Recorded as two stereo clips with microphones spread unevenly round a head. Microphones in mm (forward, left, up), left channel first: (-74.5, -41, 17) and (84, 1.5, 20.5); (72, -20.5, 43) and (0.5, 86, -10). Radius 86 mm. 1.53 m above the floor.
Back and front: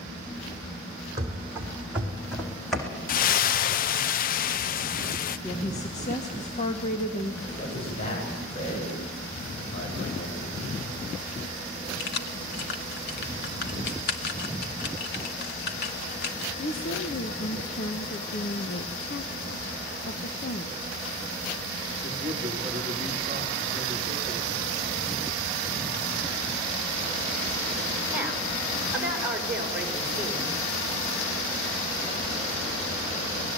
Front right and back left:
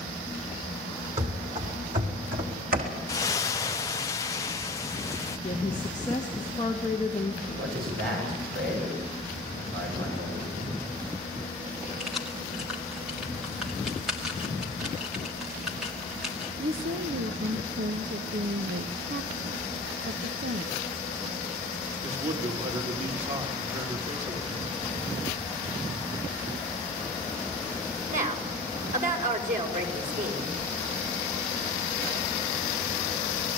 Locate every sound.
1.2 s running footsteps: 85° left, 3.5 m; by 2.9 s 110° left, 5.5 m
3.1 s a splash: 125° right, 0.6 m
5.4 s a woman speaking: 115° right, 1.9 m
7.4 s a man speaking: 135° left, 7 m
12.0 s keys jangling: 140° right, 2 m
16.6 s a woman speaking: 155° left, 1.0 m
22.0 s a man speaking: 85° left, 3 m
28.1 s a woman speaking: 95° left, 5.5 m